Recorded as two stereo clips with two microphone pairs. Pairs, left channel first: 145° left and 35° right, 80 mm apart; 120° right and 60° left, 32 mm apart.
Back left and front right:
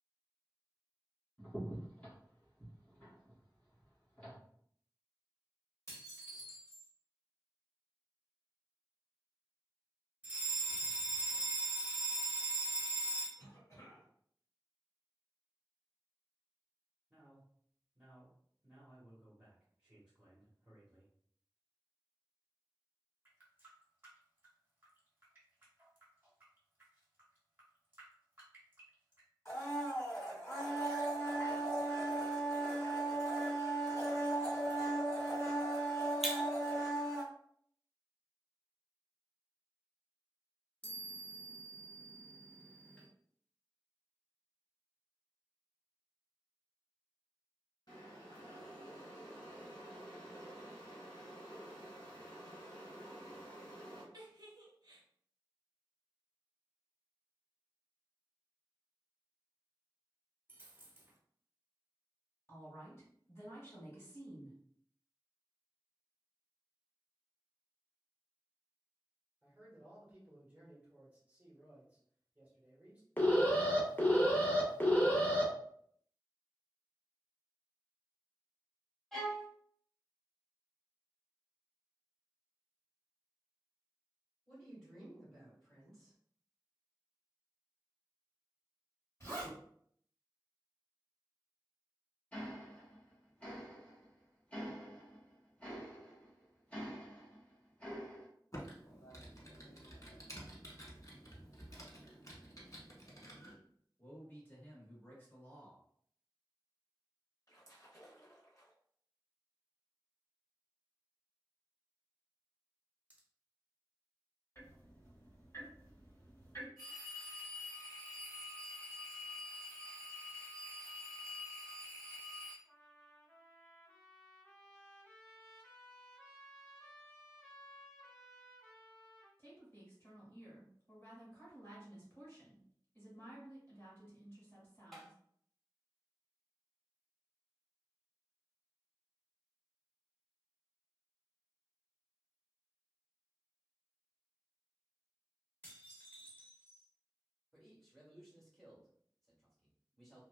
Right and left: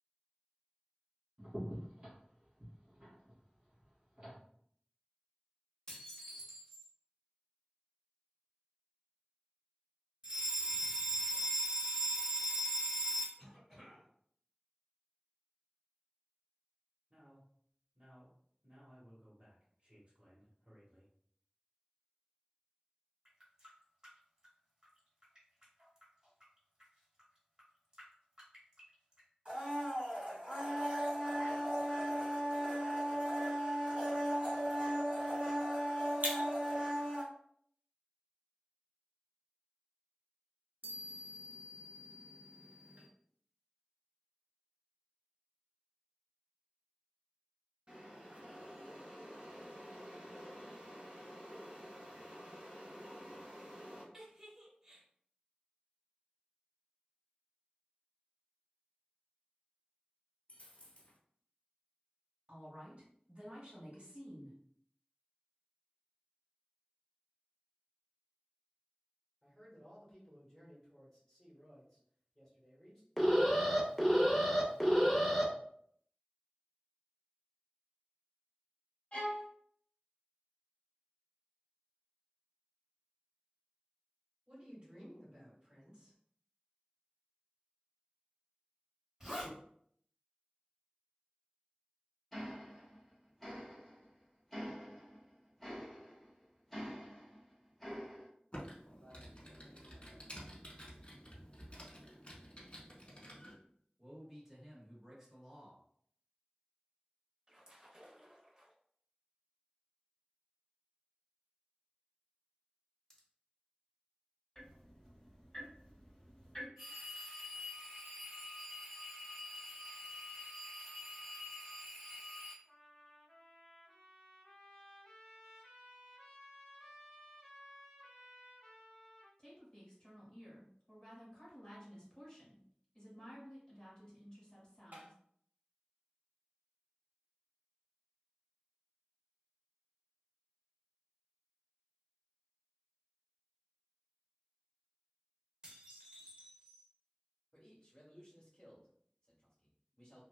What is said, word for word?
Now, now, now I will go back, she exclaimed hurriedly. All right, then I shall make a scene. I heard that all the people who journeyed towards Searoids yesterday reached... What are you dreaming about, Prince? Woe be to him who breaks the law. The tape of the external ear, or rather cartilaginous portion, is admirably adapted to intercept sounds. For each revolutionist killed, said Trotsky, we shall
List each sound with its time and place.
1.4 s a crack: 80° left, 1.7 m
5.9 s dishes clattering: 175° left, 0.9 m
10.2 s a fire alarm: 25° left, 1.9 m
13.4 s a cough: 150° left, 1.7 m
17.1 s a man speaking: 35° left, 1.1 m
23.2 s a running tap: 15° left, 0.9 m
29.4 s a blender: 105° left, 1.7 m
36.2 s breaking glass: 55° left, 0.6 m
40.8 s a chime: 75° left, 0.8 m
47.9 s boiling: 120° left, 1.2 m
54.1 s a giggle: 10° right, 0.5 m
60.5 s a dropped coin: 90° right, 0.5 m
62.5 s a woman speaking: 95° left, 1.5 m
69.4 s a man speaking: 60° right, 1.5 m
73.2 s an alarm: 150° left, 0.5 m
79.1 s a violin: 135° right, 0.9 m
84.5 s a woman speaking: 70° left, 1.5 m
89.2 s a zipper: 125° left, 1.7 m
92.3 s ticking: 165° left, 0.9 m
98.5 s typing on a keyboard: 175° right, 0.6 m
104.0 s a man speaking: 125° left, 1.0 m
107.5 s a splash: 120° left, 0.7 m
113.1 s a pop: 60° right, 0.6 m
114.5 s ticking: 170° left, 1.9 m
116.8 s a phone ringing: 145° left, 1.4 m
122.7 s a trumpet: 165° left, 1.3 m
129.4 s a woman speaking: 175° right, 1.4 m
134.9 s tapping: 60° left, 0.8 m
145.6 s dishes clattering: 95° left, 0.7 m
147.5 s a man speaking: 135° right, 1.1 m